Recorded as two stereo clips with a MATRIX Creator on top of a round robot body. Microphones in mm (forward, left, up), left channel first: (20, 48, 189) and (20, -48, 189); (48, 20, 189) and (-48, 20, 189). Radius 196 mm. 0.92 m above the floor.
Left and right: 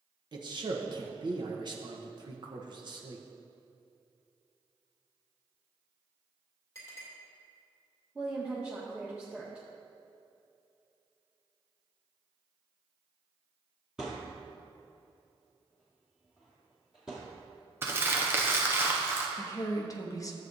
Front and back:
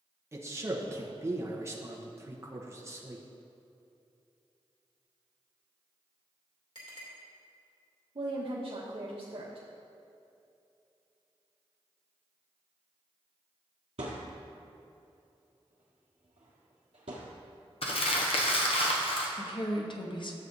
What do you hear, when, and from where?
0.3 s a man speaking: 120° right, 1.2 m
6.8 s a clink: 30° left, 3 m
8.2 s a woman speaking: 170° right, 1.5 m
14.0 s a thud: 175° right, 1.3 m
17.8 s crumpling: 25° right, 1.2 m
19.4 s a woman speaking: 35° left, 1.1 m